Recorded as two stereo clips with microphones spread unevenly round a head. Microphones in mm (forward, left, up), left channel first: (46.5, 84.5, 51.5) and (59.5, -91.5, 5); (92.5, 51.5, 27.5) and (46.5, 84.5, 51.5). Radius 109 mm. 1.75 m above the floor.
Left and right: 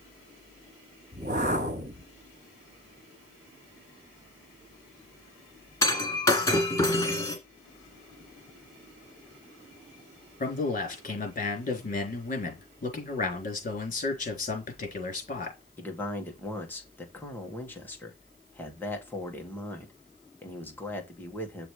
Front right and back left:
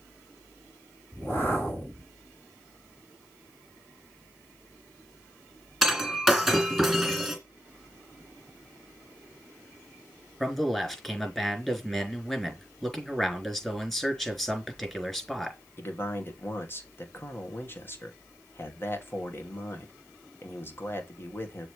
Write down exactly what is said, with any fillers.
From the left came a band of men and women, looking around as though in search of some particular spot. He divined at once that Colonel Winchester had that fort in mind, and he was glad to be with him.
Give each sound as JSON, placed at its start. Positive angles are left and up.
{"t": 1.1, "sound": "a whoosh", "azimuth_deg": -125, "distance_m": 1.3}
{"t": 5.8, "sound": "breaking glass", "azimuth_deg": 100, "distance_m": 1.8}
{"t": 10.4, "sound": "a man speaking", "azimuth_deg": 50, "distance_m": 4.0}
{"t": 15.8, "sound": "a man speaking", "azimuth_deg": 15, "distance_m": 2.0}